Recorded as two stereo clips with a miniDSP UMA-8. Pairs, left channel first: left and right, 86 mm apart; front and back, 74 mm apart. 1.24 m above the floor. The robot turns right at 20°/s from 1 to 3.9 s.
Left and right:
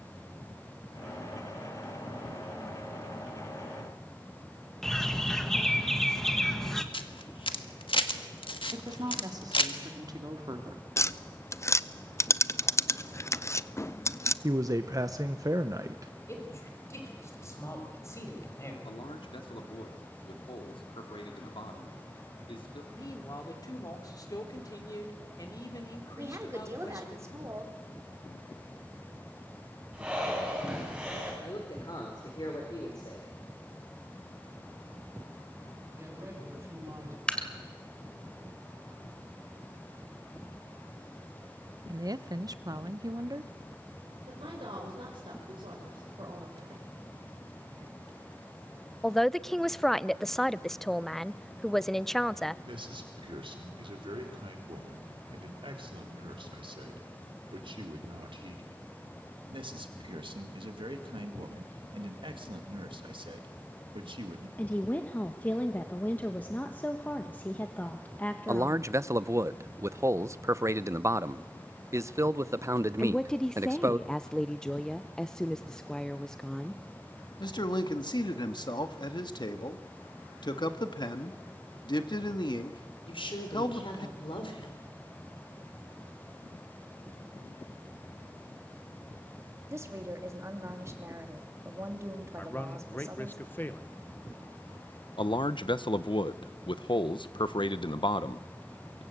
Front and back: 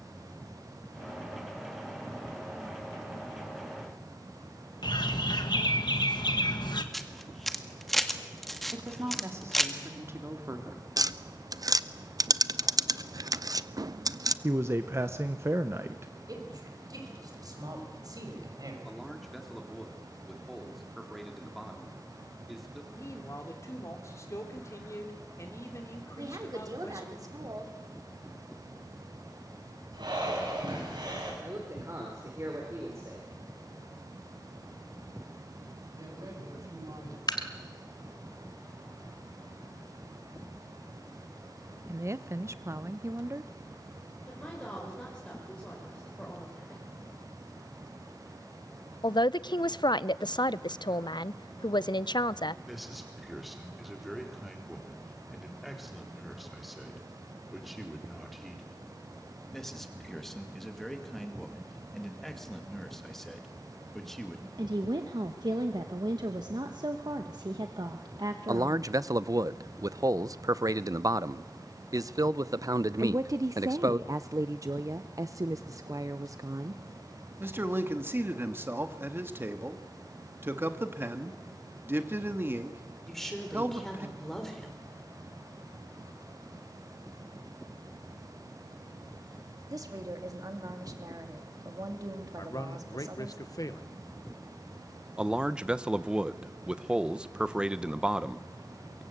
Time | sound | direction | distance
4.8 | a bird | 5° left | 1.6 m
6.9 | a camera shutter | 85° left | 1.5 m
8.7 | a woman speaking | 130° right | 3 m
11.0 | tapping | 145° left | 0.5 m
14.4 | a man speaking | 130° right | 1.0 m
16.3 | a man speaking | 145° left | 5.5 m
18.9 | a man speaking | 90° left | 2.5 m
22.9 | a man speaking | 45° left | 3.5 m
26.2 | a woman speaking | 145° right | 4 m
29.9 | breathing | 170° right | 9 m
31.4 | a man speaking | 130° left | 4 m
35.9 | a man speaking | 150° right | 7.5 m
37.3 | dripping | 15° left | 2 m
41.9 | a woman speaking | 130° right | 0.9 m
44.3 | a woman speaking | 75° right | 4.5 m
49.0 | a man speaking | 5° left | 0.5 m
52.6 | a man speaking | 90° right | 4 m
59.5 | a man speaking | 85° right | 2.5 m
64.6 | a woman speaking | 160° left | 1.3 m
68.5 | a man speaking | 145° right | 0.7 m
73.0 | a woman speaking | 170° left | 0.7 m
77.4 | a man speaking | 120° left | 1.7 m
83.1 | a woman speaking | 85° left | 5 m
89.7 | a woman speaking | 145° right | 2.5 m
92.4 | a man speaking | 25° left | 1.1 m
95.2 | a man speaking | 100° left | 0.9 m